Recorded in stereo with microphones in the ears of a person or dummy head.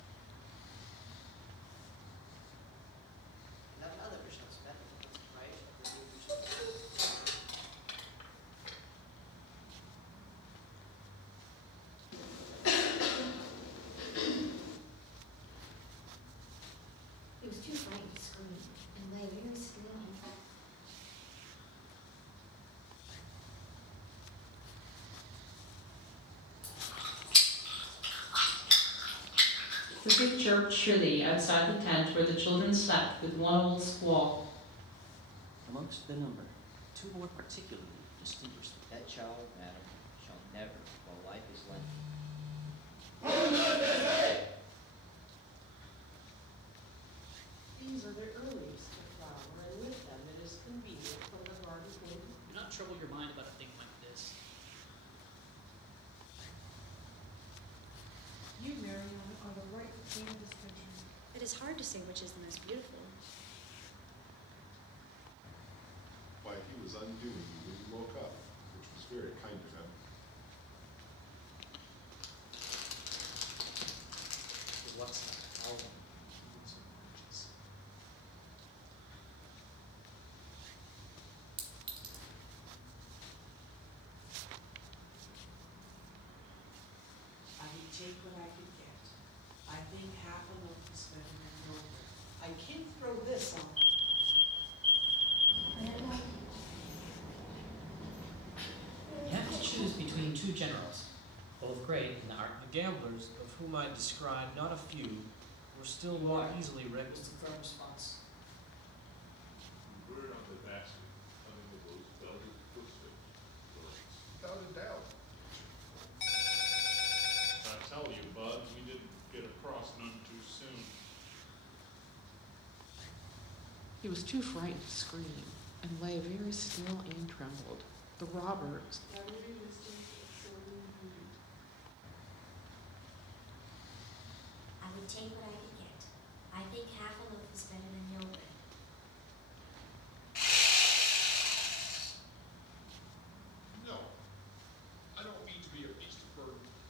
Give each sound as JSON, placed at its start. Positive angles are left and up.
{"t": 3.7, "sound": "a man speaking", "side_deg": 70, "distance_m": 2.5}
{"t": 5.8, "sound": "a chime", "side_deg": 55, "distance_m": 1.6}
{"t": 7.5, "sound": "crushing", "side_deg": 40, "distance_m": 2.0}
{"t": 12.1, "sound": "a cough", "side_deg": 70, "distance_m": 0.8}
{"t": 17.4, "sound": "a woman speaking", "side_deg": 40, "distance_m": 3.5}
{"t": 20.2, "sound": "a snare drum", "side_deg": -5, "distance_m": 2.5}
{"t": 26.6, "sound": "chewing", "side_deg": 0, "distance_m": 3.5}
{"t": 30.1, "sound": "a woman speaking", "side_deg": 45, "distance_m": 2.5}
{"t": 35.7, "sound": "a man speaking", "side_deg": -20, "distance_m": 0.6}
{"t": 38.9, "sound": "a man speaking", "side_deg": 10, "distance_m": 1.2}
{"t": 41.5, "sound": "a phone buzzing", "side_deg": -40, "distance_m": 0.8}
{"t": 43.2, "sound": "a shout", "side_deg": -15, "distance_m": 2.0}
{"t": 47.8, "sound": "a woman speaking", "side_deg": 25, "distance_m": 3.0}
{"t": 52.5, "sound": "a man speaking", "side_deg": -35, "distance_m": 0.9}
{"t": 58.6, "sound": "a woman speaking", "side_deg": 20, "distance_m": 1.9}
{"t": 61.3, "sound": "a woman speaking", "side_deg": -55, "distance_m": 0.7}
{"t": 66.4, "sound": "a man speaking", "side_deg": 10, "distance_m": 1.8}
{"t": 72.2, "sound": "crumpling", "side_deg": 80, "distance_m": 1.3}
{"t": 74.8, "sound": "a man speaking", "side_deg": 75, "distance_m": 2.0}
{"t": 81.6, "sound": "a clink", "side_deg": -25, "distance_m": 0.6}
{"t": 87.6, "sound": "a woman speaking", "side_deg": 20, "distance_m": 2.5}
{"t": 92.4, "sound": "a woman speaking", "side_deg": 30, "distance_m": 3.5}
{"t": 93.8, "sound": "a fire alarm", "side_deg": 0, "distance_m": 3.0}
{"t": 95.5, "sound": "a child speaking", "side_deg": 5, "distance_m": 1.2}
{"t": 99.3, "sound": "a man speaking", "side_deg": -40, "distance_m": 0.9}
{"t": 102.6, "sound": "a man speaking", "side_deg": -65, "distance_m": 0.7}
{"t": 106.1, "sound": "a man speaking", "side_deg": 65, "distance_m": 2.0}
{"t": 109.9, "sound": "a man speaking", "side_deg": 30, "distance_m": 4.0}
{"t": 114.3, "sound": "a man speaking", "side_deg": 10, "distance_m": 1.7}
{"t": 116.2, "sound": "a ringtone", "side_deg": 70, "distance_m": 1.2}
{"t": 117.6, "sound": "a man speaking", "side_deg": -5, "distance_m": 1.3}
{"t": 124.0, "sound": "a woman speaking", "side_deg": 0, "distance_m": 0.6}
{"t": 129.1, "sound": "a woman speaking", "side_deg": 15, "distance_m": 3.0}
{"t": 134.8, "sound": "a woman speaking", "side_deg": 55, "distance_m": 2.5}
{"t": 140.3, "sound": "sawing", "side_deg": 45, "distance_m": 1.0}
{"t": 143.7, "sound": "a man speaking", "side_deg": 35, "distance_m": 1.8}